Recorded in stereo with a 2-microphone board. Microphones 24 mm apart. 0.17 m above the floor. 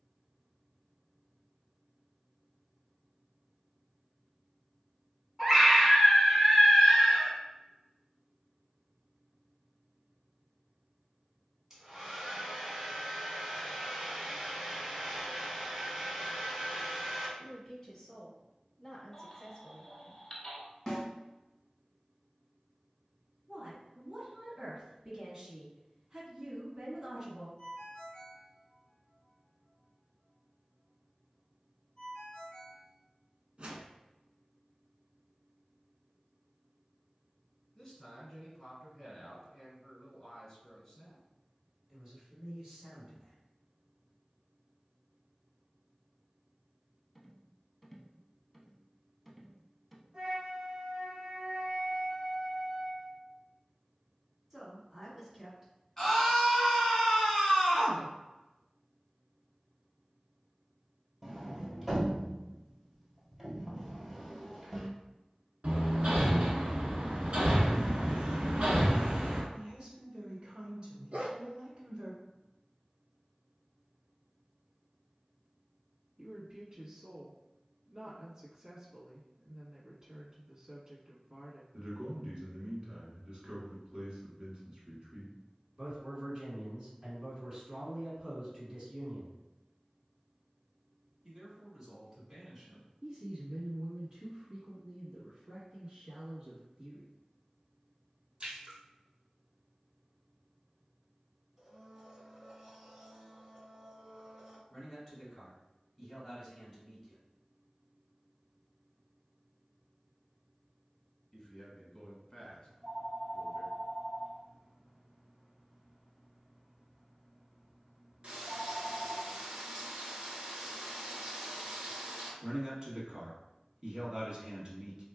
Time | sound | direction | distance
5.4 | a scream | 10° right (ahead or behind) | 1.8 m
11.7 | a hair dryer | 25° right (ahead or behind) | 1.0 m
17.4 | a woman speaking | 5° left (ahead or behind) | 1.0 m
19.1 | a baby crying | 10° left (ahead or behind) | 0.9 m
20.9 | a snare drum | 15° left (ahead or behind) | 1.3 m
23.5 | a woman speaking | 20° right (ahead or behind) | 1.3 m
27.6 | a ringtone | 25° left (ahead or behind) | 1.0 m
33.6 | a whoosh | 50° right (ahead or behind) | 0.7 m
37.8 | a man speaking | 20° left (ahead or behind) | 1.6 m
41.9 | a man speaking | 35° right (ahead or behind) | 1.7 m
47.1 | a rattle | 5° right (ahead or behind) | 0.5 m
50.1 | a flute | 35° right (ahead or behind) | 1.2 m
54.5 | a woman speaking | 20° right (ahead or behind) | 1.4 m
56.0 | a scream | 10° left (ahead or behind) | 2.0 m
61.2 | a sliding door | 5° right (ahead or behind) | 1.1 m
65.6 | hammering | 55° right (ahead or behind) | 1.1 m
69.5 | a woman speaking | 45° right (ahead or behind) | 1.5 m
71.1 | a dog barking | 60° right (ahead or behind) | 0.7 m
76.2 | a woman speaking | 30° right (ahead or behind) | 1.2 m
81.7 | a man speaking | 35° right (ahead or behind) | 1.3 m
85.8 | a man speaking | 35° right (ahead or behind) | 2.0 m
91.2 | a man speaking | 10° right (ahead or behind) | 1.4 m
93.0 | a man speaking | 20° right (ahead or behind) | 1.3 m
98.4 | a splash | 40° right (ahead or behind) | 1.5 m
101.6 | a blender | 25° right (ahead or behind) | 1.0 m
104.7 | a man speaking | centre (ahead or behind) | 1.9 m
111.3 | a man speaking | 25° left (ahead or behind) | 1.2 m
112.7 | a phone ringing | 40° right (ahead or behind) | 1.6 m
118.2 | frying | 55° right (ahead or behind) | 1.0 m
122.4 | a man speaking | 30° right (ahead or behind) | 1.2 m